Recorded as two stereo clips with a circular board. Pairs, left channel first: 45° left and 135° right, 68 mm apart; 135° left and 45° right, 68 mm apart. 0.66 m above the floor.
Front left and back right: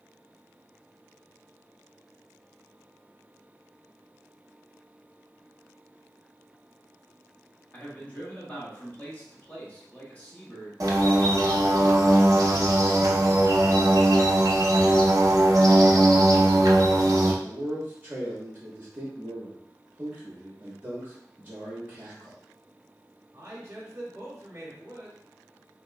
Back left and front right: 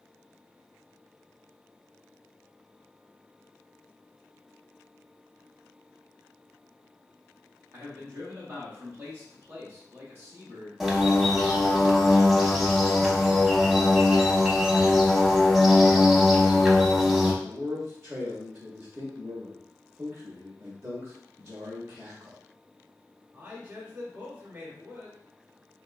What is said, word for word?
I have been driven about from place to place like a seabird. The words trail into a distinct murmur, punctuated by Doug's jarring cackle. I judge that both are made of wood.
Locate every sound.
7.7 s a man speaking: 15° right, 1.5 m
10.8 s a bird: 130° right, 0.8 m
17.4 s a man speaking: 85° right, 0.8 m
23.3 s a man speaking: 95° right, 1.2 m